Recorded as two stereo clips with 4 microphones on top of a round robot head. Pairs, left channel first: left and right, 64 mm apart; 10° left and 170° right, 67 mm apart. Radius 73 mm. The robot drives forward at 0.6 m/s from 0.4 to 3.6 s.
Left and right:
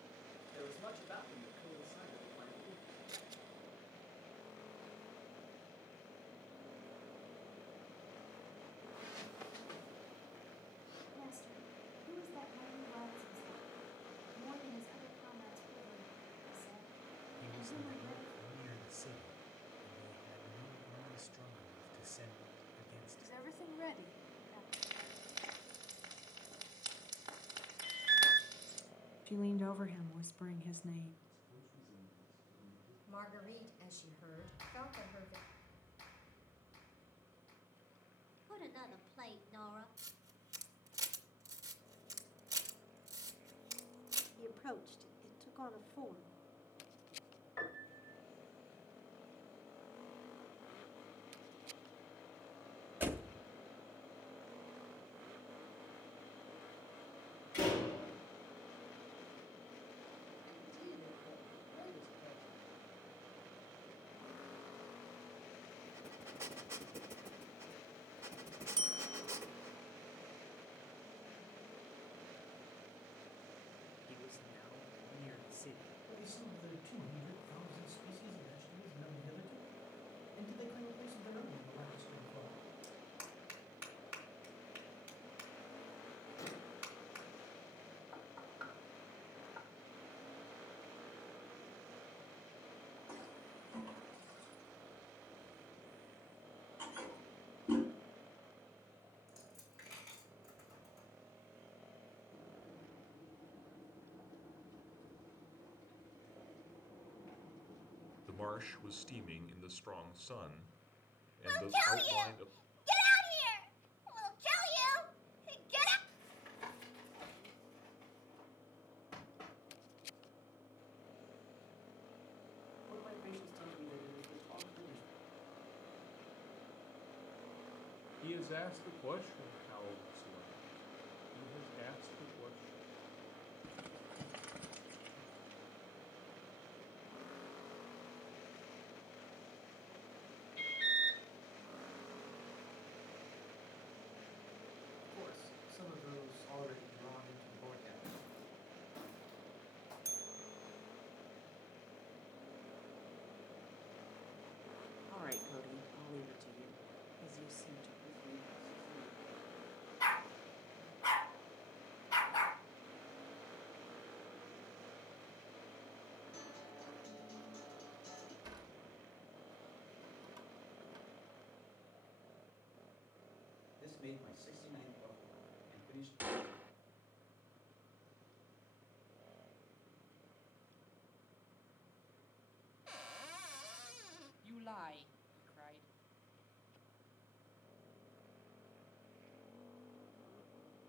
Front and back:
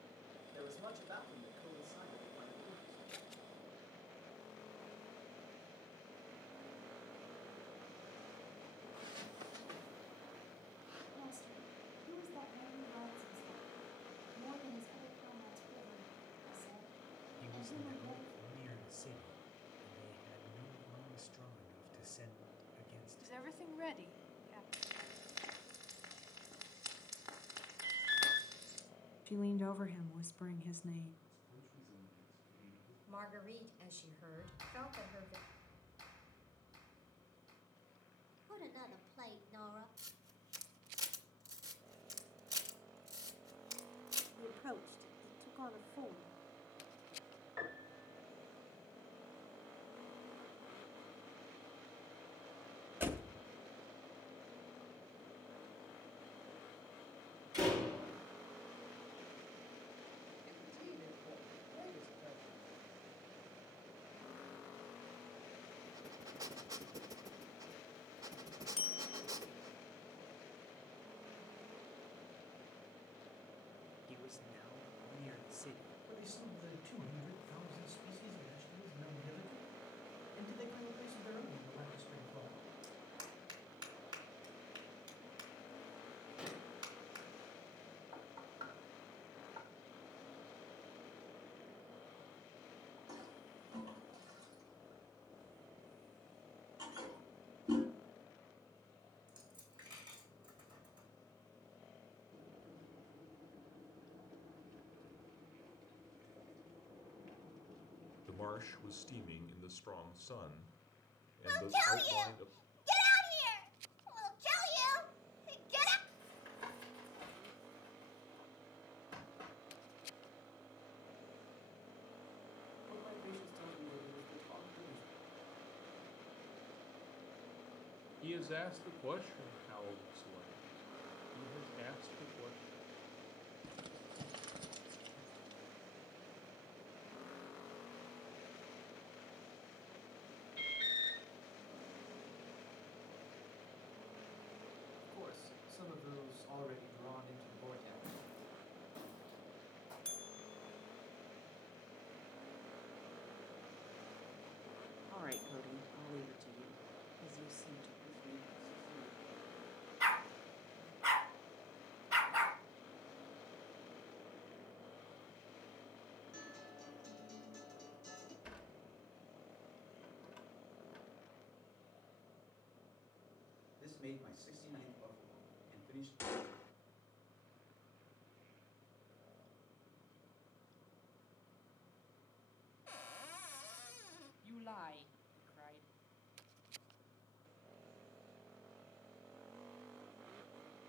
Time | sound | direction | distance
0.5 | a man speaking | 160° left | 2.5 m
3.1 | scissors | 70° right | 0.7 m
8.9 | footsteps | 155° right | 1.1 m
11.1 | a woman speaking | 165° right | 3 m
17.4 | a man speaking | 75° right | 1.2 m
23.2 | a woman speaking | 105° left | 1.2 m
24.7 | frying | 120° right | 1.2 m
27.8 | an alarm | 130° right | 2.0 m
29.3 | a woman speaking | 45° left | 0.8 m
31.2 | a man speaking | 135° left | 3.5 m
33.1 | a woman speaking | 135° left | 1.9 m
34.4 | a clap | 160° left | 3.5 m
38.5 | a woman speaking | 165° right | 1.8 m
40.0 | a camera shutter | 130° right | 0.9 m
44.4 | a woman speaking | 160° left | 1.0 m
47.6 | a piano | 145° left | 3 m
53.0 | a door slam | 130° right | 0.9 m
57.5 | a door slam | 160° left | 7 m
60.5 | a woman speaking | 135° left | 2 m
65.8 | breathing | 140° right | 0.7 m
68.8 | a bell | 90° right | 0.9 m
74.1 | a man speaking | 120° left | 0.7 m
76.1 | a man speaking | 145° left | 2.5 m
82.8 | a clap | 155° right | 3.5 m
86.4 | dishes clattering | 110° left | 0.8 m
88.1 | knocking | 175° right | 2.5 m
93.1 | a toilet flushing | 150° right | 2.5 m
99.3 | a dropped coin | straight behind | 4 m
102.3 | boiling | 150° left | 6 m
108.3 | a man speaking | 20° right | 1.1 m
111.5 | a shout | 40° left | 0.8 m
116.1 | tapping | 175° left | 6.5 m
122.9 | a man speaking | 175° left | 3 m
128.2 | a man speaking | 120° left | 0.9 m
133.6 | crumpling | 160° right | 0.5 m
140.6 | an alarm | 155° left | 6.5 m
145.0 | a man speaking | 160° left | 3 m
148.0 | footsteps | 170° right | 3 m
150.1 | a bell | 70° right | 0.7 m
155.1 | a woman speaking | 145° left | 0.9 m
158.0 | a man speaking | 170° left | 5.5 m
160.0 | a dog barking | 135° left | 2.5 m
166.3 | a guitar | 160° left | 5 m
168.4 | a sliding door | 95° right | 0.6 m
173.8 | a man speaking | 165° left | 7.5 m
176.2 | a gunshot | 35° right | 0.5 m
182.9 | a cupboard door | 25° right | 0.8 m
184.4 | a woman speaking | 15° right | 1.0 m